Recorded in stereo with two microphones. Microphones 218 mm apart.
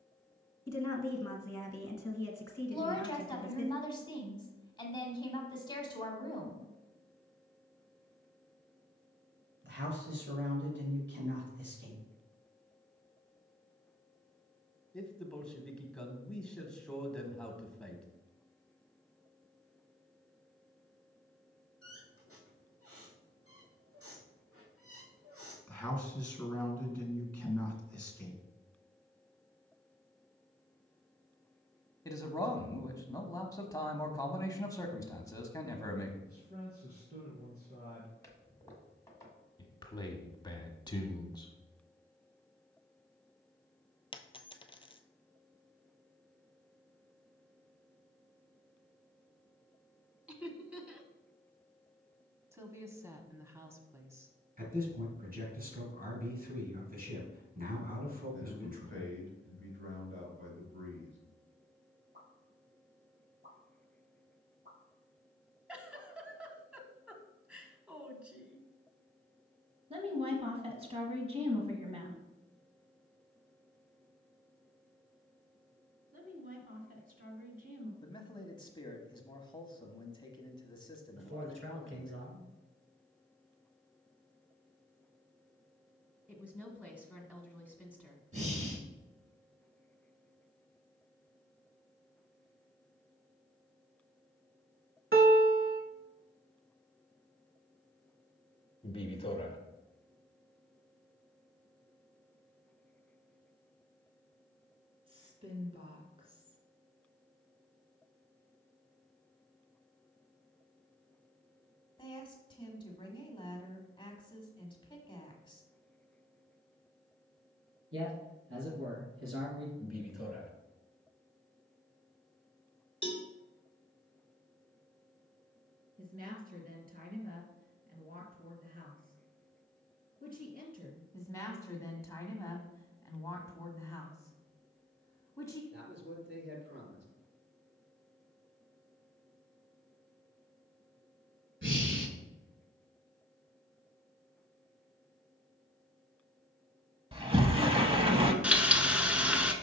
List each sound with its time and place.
0.7 s a woman speaking: 15° left (ahead or behind), 1.9 m
2.7 s a woman speaking: 20° left (ahead or behind), 1.5 m
9.6 s a man speaking: 55° right (ahead or behind), 2.5 m
14.9 s a man speaking: 5° left (ahead or behind), 1.0 m
21.8 s a squeak: 85° right, 2.5 m
25.7 s a man speaking: 5° left (ahead or behind), 2.5 m
32.0 s a man speaking: 15° left (ahead or behind), 1.0 m
36.2 s a man speaking: 45° right (ahead or behind), 2 m
38.2 s a toilet flushing: 15° left (ahead or behind), 1.6 m
39.6 s a man speaking: 20° left (ahead or behind), 1.2 m
44.1 s a dropped coin: 25° left (ahead or behind), 0.6 m
50.3 s laughter: 5° right (ahead or behind), 1.0 m
52.5 s a woman speaking: 10° right (ahead or behind), 1.0 m
54.6 s a man speaking: 40° right (ahead or behind), 2.5 m
58.3 s a man speaking: 55° right (ahead or behind), 3 m
62.1 s a pop: 65° right (ahead or behind), 3.5 m
65.7 s a giggle: 5° right (ahead or behind), 1.0 m
69.9 s a woman speaking: 30° right (ahead or behind), 1.3 m
76.1 s a woman speaking: 40° right (ahead or behind), 2 m
78.0 s a man speaking: 20° left (ahead or behind), 1.0 m
81.2 s a man speaking: 60° right (ahead or behind), 2.5 m
86.3 s a woman speaking: 5° right (ahead or behind), 1.3 m
88.3 s breathing: 80° right, 4 m
95.1 s a piano: 65° right (ahead or behind), 0.7 m
98.8 s a man speaking: 25° left (ahead or behind), 1.1 m
105.1 s a woman speaking: 25° right (ahead or behind), 2.5 m
112.0 s a woman speaking: 20° left (ahead or behind), 1.5 m
117.9 s a man speaking: 75° right (ahead or behind), 3.5 m
119.8 s a man speaking: centre (ahead or behind), 2.5 m
123.0 s a cowbell: 25° left (ahead or behind), 1.4 m
126.0 s a woman speaking: 40° right (ahead or behind), 2.5 m
131.1 s a woman speaking: 15° left (ahead or behind), 1.6 m
135.7 s a man speaking: 55° right (ahead or behind), 3.5 m
141.6 s breathing: 60° right (ahead or behind), 1.0 m
147.1 s a sliding door: 25° right (ahead or behind), 0.7 m
148.4 s frying: 5° right (ahead or behind), 0.7 m